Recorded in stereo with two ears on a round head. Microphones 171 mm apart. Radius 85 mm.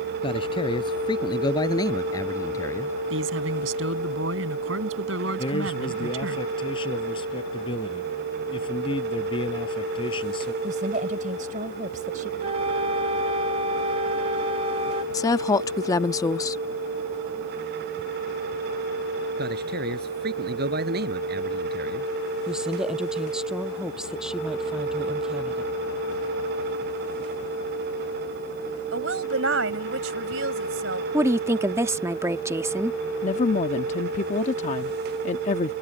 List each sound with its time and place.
0.2 s a man speaking: 30° left (ahead or behind); by 2.9 s 15° left (ahead or behind)
3.1 s a man speaking: 75° right (ahead or behind)
5.4 s a man speaking: 25° left (ahead or behind)
10.6 s a woman speaking: 45° right (ahead or behind)
12.4 s a flute: 30° right (ahead or behind)
15.1 s a woman speaking: 20° left (ahead or behind)
19.4 s a man speaking: 55° right (ahead or behind)
22.5 s a woman speaking: 5° right (ahead or behind)
28.9 s a woman speaking: 75° right (ahead or behind)
31.1 s a woman speaking: 15° right (ahead or behind)
33.2 s a woman speaking: 40° left (ahead or behind)